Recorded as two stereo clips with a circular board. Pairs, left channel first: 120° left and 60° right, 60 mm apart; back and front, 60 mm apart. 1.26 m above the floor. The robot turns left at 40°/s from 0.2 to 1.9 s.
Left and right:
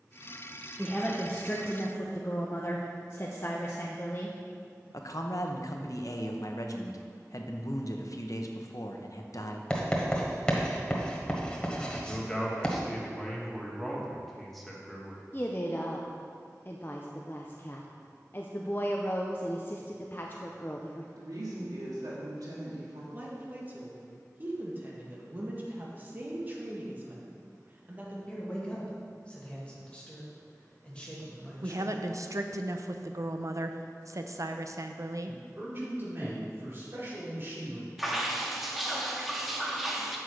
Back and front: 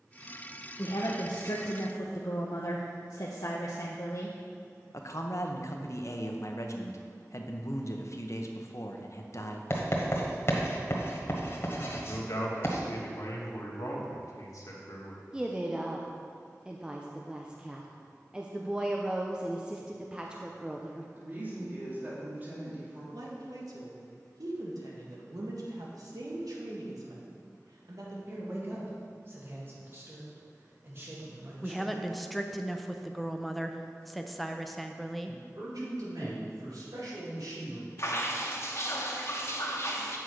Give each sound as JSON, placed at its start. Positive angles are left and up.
{"t": 0.8, "sound": "a woman speaking", "azimuth_deg": -150, "distance_m": 0.8}
{"t": 4.9, "sound": "a man speaking", "azimuth_deg": 145, "distance_m": 0.8}
{"t": 9.7, "sound": "writing", "azimuth_deg": -170, "distance_m": 1.3}
{"t": 12.1, "sound": "a man speaking", "azimuth_deg": -155, "distance_m": 1.7}
{"t": 15.3, "sound": "a woman speaking", "azimuth_deg": 75, "distance_m": 0.5}
{"t": 21.2, "sound": "a woman speaking", "azimuth_deg": -60, "distance_m": 2.0}
{"t": 23.1, "sound": "a woman speaking", "azimuth_deg": 0, "distance_m": 1.6}
{"t": 28.3, "sound": "a man speaking", "azimuth_deg": 50, "distance_m": 2.0}
{"t": 31.6, "sound": "a woman speaking", "azimuth_deg": -90, "distance_m": 0.6}
{"t": 35.2, "sound": "a man speaking", "azimuth_deg": -10, "distance_m": 3.0}
{"t": 38.0, "sound": "dripping", "azimuth_deg": -150, "distance_m": 1.0}